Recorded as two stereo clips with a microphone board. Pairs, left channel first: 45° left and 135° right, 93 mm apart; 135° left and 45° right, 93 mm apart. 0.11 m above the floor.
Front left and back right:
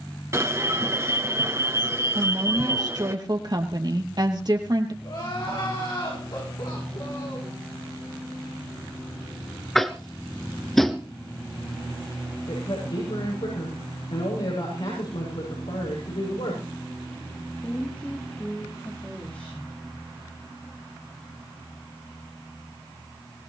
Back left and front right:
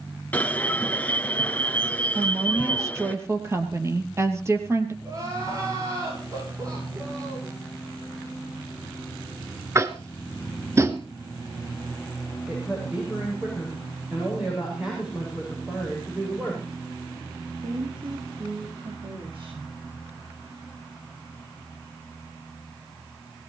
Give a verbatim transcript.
Harmonious, joyful company, as different It cut deeper and quicker, and only about half as much was required to do the work. Thank you,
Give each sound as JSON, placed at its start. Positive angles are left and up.
{"t": 0.3, "sound": "an alarm", "azimuth_deg": -165, "distance_m": 1.1}
{"t": 2.1, "sound": "a woman speaking", "azimuth_deg": -100, "distance_m": 2.5}
{"t": 5.0, "sound": "crying", "azimuth_deg": 5, "distance_m": 8.5}
{"t": 9.8, "sound": "tapping", "azimuth_deg": -40, "distance_m": 1.0}
{"t": 12.5, "sound": "a man speaking", "azimuth_deg": 35, "distance_m": 7.5}
{"t": 17.6, "sound": "a woman speaking", "azimuth_deg": -30, "distance_m": 5.0}